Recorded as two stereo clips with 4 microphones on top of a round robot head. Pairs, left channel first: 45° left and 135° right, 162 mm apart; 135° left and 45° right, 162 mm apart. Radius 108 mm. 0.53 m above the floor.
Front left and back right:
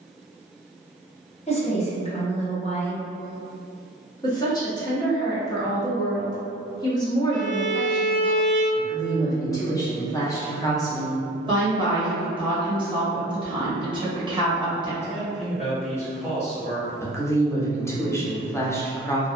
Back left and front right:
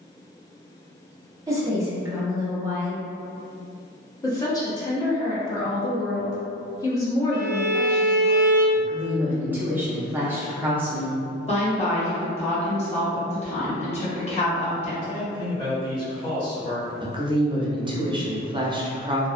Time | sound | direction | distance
1.5 | a woman speaking | 20° left | 1.1 m
4.2 | a woman speaking | 85° left | 1.1 m
7.3 | a violin | straight behind | 1.8 m
8.8 | a woman speaking | 15° left | 0.6 m
11.5 | a woman speaking | 170° left | 1.3 m
15.0 | a man speaking | 80° left | 1.6 m
17.0 | a woman speaking | 15° right | 0.7 m